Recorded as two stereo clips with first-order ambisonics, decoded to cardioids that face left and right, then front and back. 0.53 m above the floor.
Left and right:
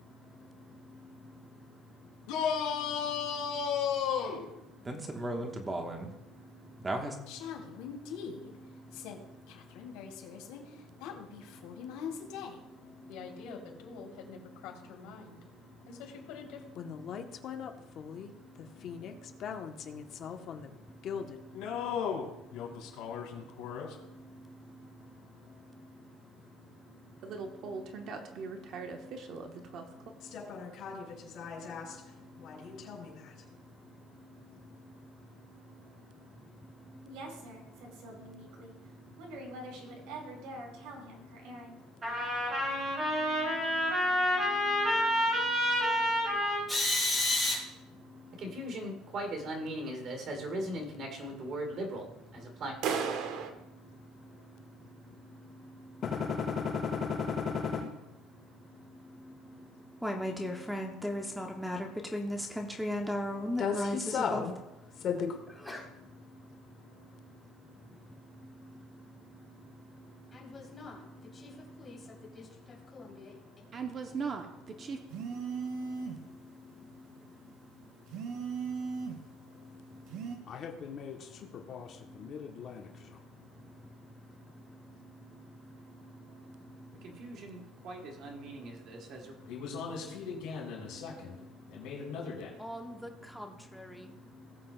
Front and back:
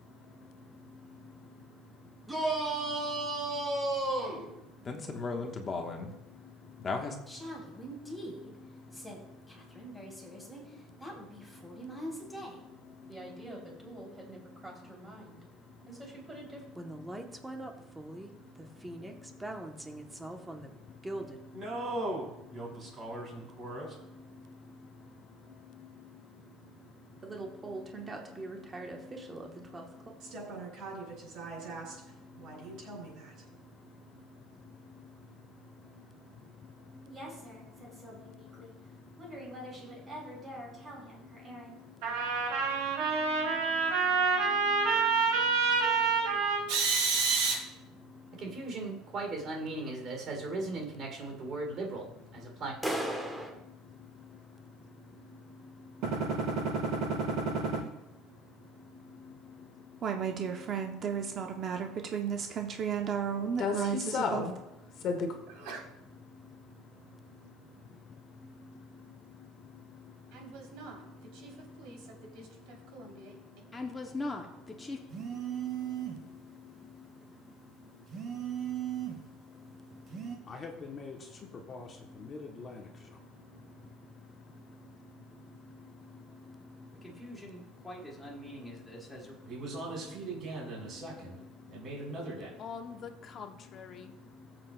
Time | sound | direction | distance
2.3 | a shout | 95° left | 4 m
4.8 | a man speaking | 30° right | 1.0 m
7.3 | a woman speaking | 90° left | 2.5 m
13.1 | a woman speaking | 100° left | 2.5 m
16.8 | a woman speaking | 100° left | 0.8 m
21.5 | a man speaking | 115° left | 3.5 m
27.2 | a woman speaking | 110° right | 1.0 m
30.2 | a woman speaking | 140° left | 5 m
37.0 | a woman speaking | 105° right | 4 m
42.0 | a trumpet | 165° right | 5.5 m
46.7 | a drill | 175° right | 5 m
48.3 | a man speaking | 135° right | 2 m
52.8 | a clap | 95° right | 1.0 m
56.0 | a gunshot | 150° left | 5 m
60.0 | a woman speaking | straight behind | 0.7 m
63.6 | a woman speaking | 40° left | 1.4 m
65.5 | a sneeze | straight behind | 4.5 m
70.3 | a woman speaking | 165° left | 3 m
73.7 | a woman speaking | 70° right | 0.7 m
75.1 | a phone buzzing | 120° right | 1.7 m
80.5 | a man speaking | 55° left | 0.9 m
86.9 | a man speaking | 90° right | 1.6 m
89.4 | a man speaking | 125° left | 4 m
92.6 | a woman speaking | straight ahead | 0.7 m